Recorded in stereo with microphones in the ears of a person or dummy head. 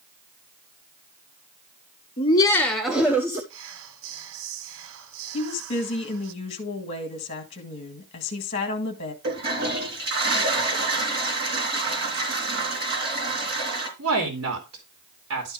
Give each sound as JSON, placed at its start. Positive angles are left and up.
{"t": 2.2, "sound": "laughter", "side_deg": 35, "distance_m": 0.8}
{"t": 3.5, "sound": "whispering", "side_deg": -75, "distance_m": 1.4}
{"t": 5.3, "sound": "a woman speaking", "side_deg": 35, "distance_m": 2.0}
{"t": 9.2, "sound": "a toilet flushing", "side_deg": -50, "distance_m": 4.0}
{"t": 14.0, "sound": "a woman speaking", "side_deg": -75, "distance_m": 2.5}